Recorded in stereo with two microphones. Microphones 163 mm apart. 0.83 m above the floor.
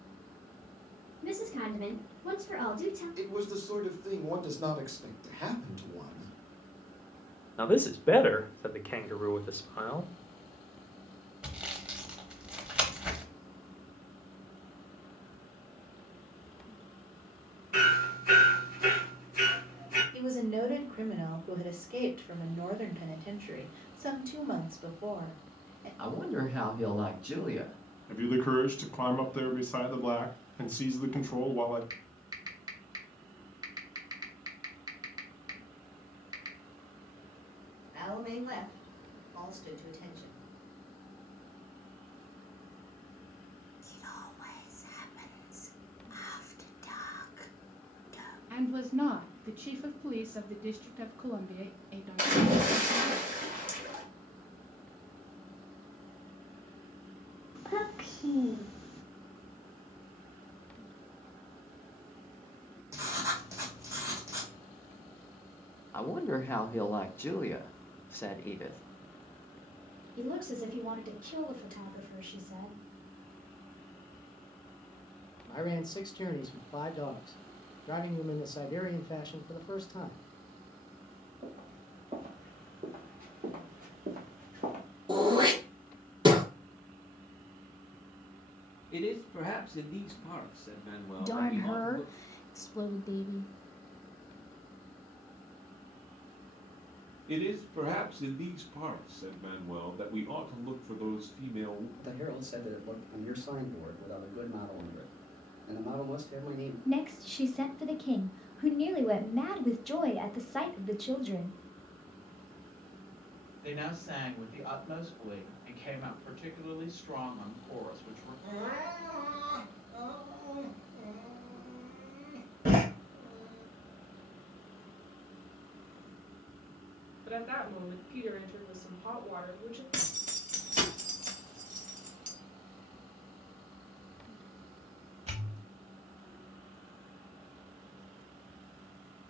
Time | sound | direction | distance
1.2 | a woman speaking | 60° right (ahead or behind) | 1.5 m
3.2 | a man speaking | 20° right (ahead or behind) | 1.4 m
7.6 | a man speaking | 10° left (ahead or behind) | 0.6 m
11.4 | sawing | 5° right (ahead or behind) | 0.8 m
17.7 | hammering | 60° right (ahead or behind) | 2.5 m
20.1 | a woman speaking | 60° right (ahead or behind) | 2 m
26.0 | a woman speaking | 5° right (ahead or behind) | 1.8 m
28.1 | a man speaking | 10° left (ahead or behind) | 1.0 m
31.9 | typing on a keyboard | 25° right (ahead or behind) | 0.9 m
37.9 | a woman speaking | 70° right (ahead or behind) | 3.5 m
43.8 | whispering | 15° left (ahead or behind) | 0.7 m
48.5 | a woman speaking | 10° right (ahead or behind) | 0.6 m
52.2 | a splash | 55° right (ahead or behind) | 1.6 m
57.5 | a child speaking | centre (ahead or behind) | 0.7 m
62.9 | writing | 15° right (ahead or behind) | 1.2 m
65.9 | a woman speaking | 15° left (ahead or behind) | 0.5 m
70.2 | a woman speaking | 60° right (ahead or behind) | 1.8 m
75.5 | a man speaking | 25° left (ahead or behind) | 0.6 m
81.4 | footsteps | 55° right (ahead or behind) | 3 m
85.1 | throat clearing | 25° right (ahead or behind) | 1.0 m
88.9 | a man speaking | 15° left (ahead or behind) | 1.1 m
91.2 | a woman speaking | 20° left (ahead or behind) | 0.5 m
97.3 | a man speaking | 40° right (ahead or behind) | 0.8 m
102.0 | a man speaking | 45° right (ahead or behind) | 1.6 m
106.8 | a woman speaking | centre (ahead or behind) | 0.9 m
113.6 | a woman speaking | 85° right | 3 m
118.4 | crying | 65° right (ahead or behind) | 1.2 m
122.7 | a door slam | 60° right (ahead or behind) | 2 m
127.3 | a woman speaking | 60° right (ahead or behind) | 1.9 m
129.9 | keys jangling | 50° right (ahead or behind) | 1.1 m
135.3 | a pop | 40° right (ahead or behind) | 0.9 m